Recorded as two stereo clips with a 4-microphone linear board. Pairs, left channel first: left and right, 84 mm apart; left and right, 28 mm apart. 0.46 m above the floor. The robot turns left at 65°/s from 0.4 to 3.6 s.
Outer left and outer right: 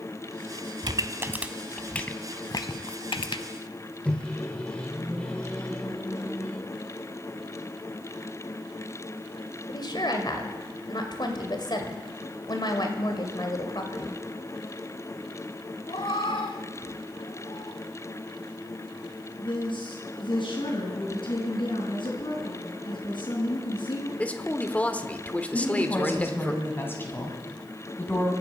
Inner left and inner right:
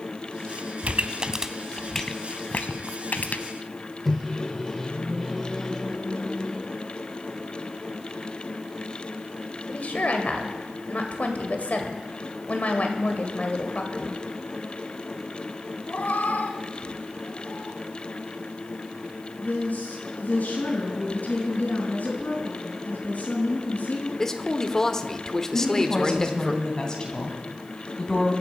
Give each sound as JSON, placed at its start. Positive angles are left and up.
{"t": 0.8, "sound": "a pop", "side_deg": -55, "distance_m": 0.6}
{"t": 4.0, "sound": "a microwave", "side_deg": 15, "distance_m": 1.3}
{"t": 9.7, "sound": "a woman speaking", "side_deg": 60, "distance_m": 2.0}
{"t": 15.9, "sound": "a cat meowing", "side_deg": 90, "distance_m": 1.2}
{"t": 19.4, "sound": "a woman speaking", "side_deg": 70, "distance_m": 4.5}
{"t": 24.2, "sound": "a man speaking", "side_deg": 20, "distance_m": 1.0}
{"t": 25.5, "sound": "a woman speaking", "side_deg": 30, "distance_m": 3.0}